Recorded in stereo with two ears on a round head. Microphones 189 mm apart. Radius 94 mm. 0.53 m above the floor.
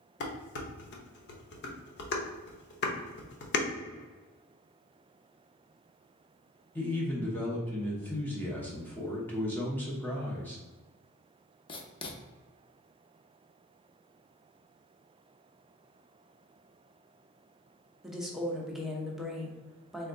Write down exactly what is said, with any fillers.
He even developed an enthusiasm for it to his own surprise. The disorder began in the brain by an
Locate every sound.
0.2 s dishes clattering: 55° left (ahead or behind), 0.8 m
6.8 s a man speaking: 10° left (ahead or behind), 0.9 m
11.7 s writing: 25° left (ahead or behind), 0.5 m
18.0 s a woman speaking: centre (ahead or behind), 0.7 m